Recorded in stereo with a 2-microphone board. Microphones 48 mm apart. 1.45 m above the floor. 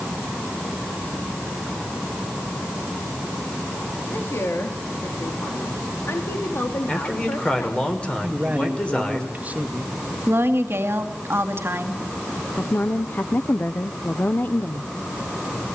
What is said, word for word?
After he had cried a long time, he wiped his eyes, blowing a gale all the time. At Norman, half Mecklenburger, will go night and day.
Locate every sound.
4.1 s a woman speaking: 60° left (ahead or behind), 3 m
6.9 s a man speaking: 20° left (ahead or behind), 5.5 m
8.2 s a man speaking: 35° right (ahead or behind), 1.9 m
10.3 s a woman speaking: 55° right (ahead or behind), 2.5 m
12.6 s a woman speaking: 45° left (ahead or behind), 0.9 m